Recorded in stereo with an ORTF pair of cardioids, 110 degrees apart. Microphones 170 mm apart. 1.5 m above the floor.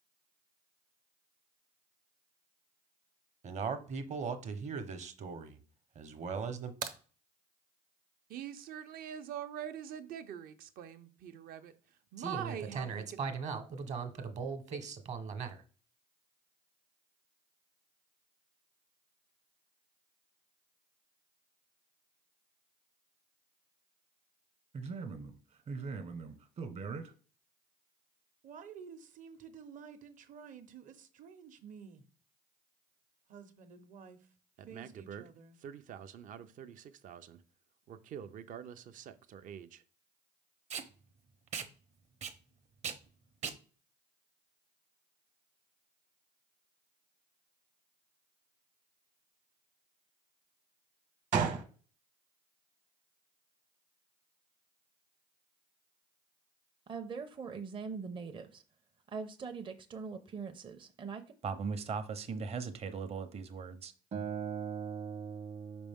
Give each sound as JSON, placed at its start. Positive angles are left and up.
{"t": 3.4, "sound": "a man speaking", "azimuth_deg": -45, "distance_m": 1.0}
{"t": 6.8, "sound": "a crack", "azimuth_deg": -60, "distance_m": 1.1}
{"t": 8.3, "sound": "a woman speaking", "azimuth_deg": -65, "distance_m": 0.8}
{"t": 12.2, "sound": "a man speaking", "azimuth_deg": -45, "distance_m": 1.1}
{"t": 24.7, "sound": "a man speaking", "azimuth_deg": -45, "distance_m": 1.2}
{"t": 28.4, "sound": "a woman speaking", "azimuth_deg": -55, "distance_m": 0.9}
{"t": 34.6, "sound": "a man speaking", "azimuth_deg": -55, "distance_m": 0.5}
{"t": 40.7, "sound": "tape being pulled", "azimuth_deg": -45, "distance_m": 0.8}
{"t": 51.3, "sound": "a gunshot", "azimuth_deg": -50, "distance_m": 1.2}
{"t": 56.9, "sound": "a woman speaking", "azimuth_deg": -30, "distance_m": 0.6}
{"t": 61.4, "sound": "a man speaking", "azimuth_deg": -40, "distance_m": 0.8}
{"t": 64.1, "sound": "a guitar", "azimuth_deg": -40, "distance_m": 0.9}